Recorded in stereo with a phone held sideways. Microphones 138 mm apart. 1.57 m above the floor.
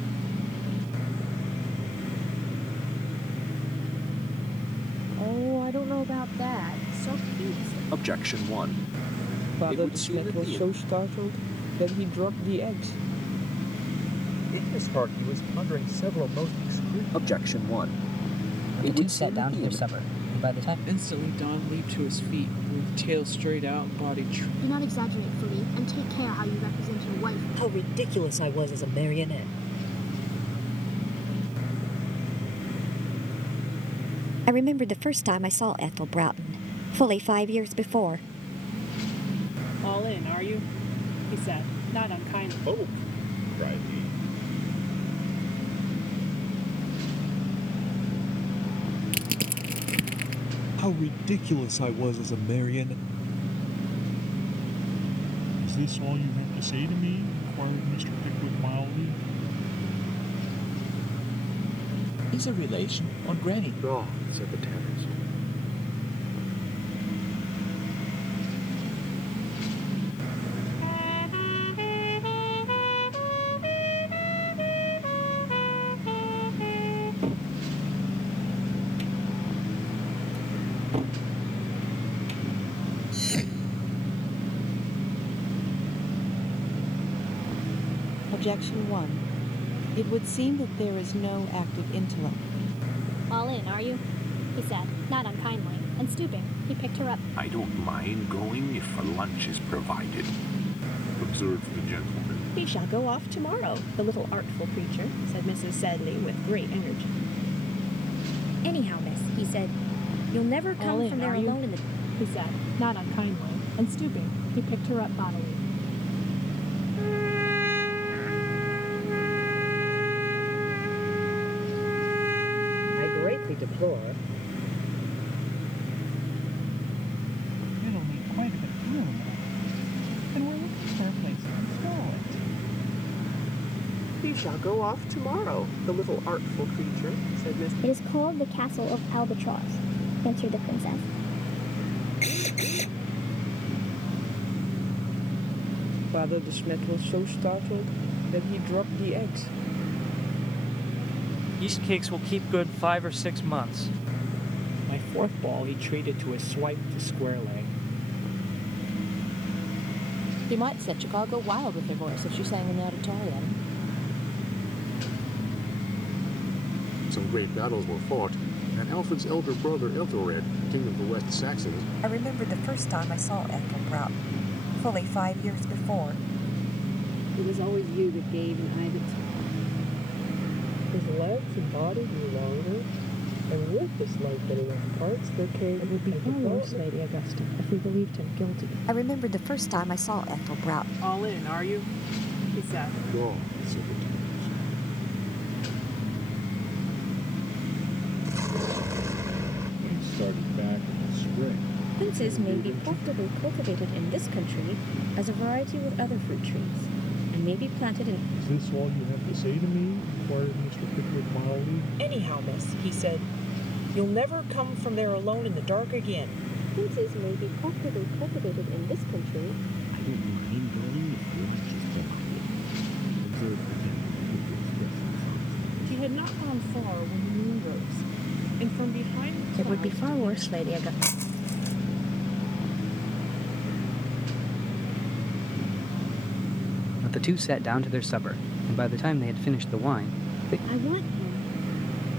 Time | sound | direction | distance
5.2 | a woman speaking | 65° right (ahead or behind) | ?
7.9 | a man speaking | 5° right (ahead or behind) | ?
9.6 | a woman speaking | 50° right (ahead or behind) | ?
14.5 | a man speaking | 20° left (ahead or behind) | ?
17.1 | a man speaking | 30° left (ahead or behind) | ?
18.8 | a man speaking | 40° right (ahead or behind) | ?
20.9 | a woman speaking | 85° right | ?
24.6 | a woman speaking | 25° left (ahead or behind) | ?
27.6 | a man speaking | 65° left (ahead or behind) | ?
34.5 | a woman speaking | 60° right (ahead or behind) | ?
39.8 | a woman speaking | 65° left (ahead or behind) | ?
42.6 | a man speaking | 80° right | ?
49.1 | crushing | 85° right | ?
50.8 | a man speaking | 55° left (ahead or behind) | ?
55.6 | a man speaking | 65° right (ahead or behind) | ?
62.3 | a man speaking | 40° left (ahead or behind) | ?
63.8 | a man speaking | 10° right (ahead or behind) | ?
70.8 | a trumpet | 50° left (ahead or behind) | ?
77.2 | a cupboard door | 50° right (ahead or behind) | ?
83.1 | a thud | 5° left (ahead or behind) | ?
88.3 | a woman speaking | 45° left (ahead or behind) | ?
93.3 | a woman speaking | 40° right (ahead or behind) | ?
97.4 | a man speaking | 15° left (ahead or behind) | ?
102.6 | a woman speaking | 60° left (ahead or behind) | ?
108.6 | a woman speaking | 75° left (ahead or behind) | ?
110.8 | a woman speaking | 40° left (ahead or behind) | ?
117.0 | a trumpet | 15° right (ahead or behind) | ?
123.0 | a man speaking | 90° right | ?
127.8 | a woman speaking | 65° right (ahead or behind) | ?
134.2 | a woman speaking | 20° left (ahead or behind) | ?
137.8 | a woman speaking | 55° left (ahead or behind) | ?
142.2 | a drill | 55° left (ahead or behind) | ?
146.1 | a woman speaking | 75° right (ahead or behind) | ?
151.6 | a man speaking | 5° right (ahead or behind) | ?
154.9 | a man speaking | 60° right (ahead or behind) | ?
160.5 | a woman speaking | 40° right (ahead or behind) | ?
167.1 | a man speaking | 30° left (ahead or behind) | ?
172.0 | a woman speaking | 15° left (ahead or behind) | ?
177.4 | a woman speaking | 70° right (ahead or behind) | ?
180.9 | a woman speaking | 65° right (ahead or behind) | ?
185.8 | a woman speaking | 65° right (ahead or behind) | ?
188.9 | a woman speaking | 25° left (ahead or behind) | ?
191.0 | a woman speaking | 15° left (ahead or behind) | ?
193.1 | a man speaking | 65° right (ahead or behind) | ?
198.2 | an explosion | 20° right (ahead or behind) | ?
199.8 | a man speaking | 65° right (ahead or behind) | ?
202.0 | a woman speaking | 70° right (ahead or behind) | ?
208.3 | a man speaking | 80° left | ?
212.0 | a woman speaking | 55° right (ahead or behind) | ?
216.8 | a woman speaking | 50° right (ahead or behind) | ?
219.9 | a man speaking | 65° right (ahead or behind) | ?
225.9 | a woman speaking | 70° right (ahead or behind) | ?
229.6 | a woman speaking | 5° right (ahead or behind) | ?
231.0 | breaking glass | 15° left (ahead or behind) | ?
237.0 | a man speaking | 5° left (ahead or behind) | ?
240.7 | a woman speaking | 55° right (ahead or behind) | ?